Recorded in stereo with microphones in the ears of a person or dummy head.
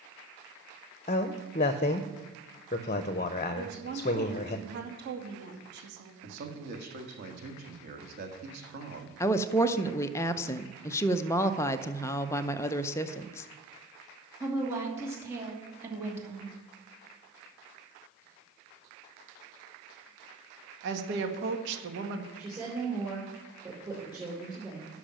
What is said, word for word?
"Oh, nothing," replied the water otter, There's one swinging her thing, you head. kind of told me that, she said. And something that strikes my attention here is that these frogs, I was fortunately absent, and she was mollified somehow by my other assistants. Homer wagged his tail and went on. As they approached, the woman She said no more, but put the children to bed.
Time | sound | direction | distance
1.1 | a man speaking | 35° left (ahead or behind) | 0.6 m
3.6 | a woman speaking | 50° right (ahead or behind) | 2 m
6.2 | a man speaking | 60° right (ahead or behind) | 1.7 m
9.2 | a woman speaking | 15° left (ahead or behind) | 0.6 m
14.4 | a woman speaking | 15° right (ahead or behind) | 2.5 m
20.8 | a woman speaking | 65° right (ahead or behind) | 1.6 m
22.4 | a woman speaking | 15° right (ahead or behind) | 3.5 m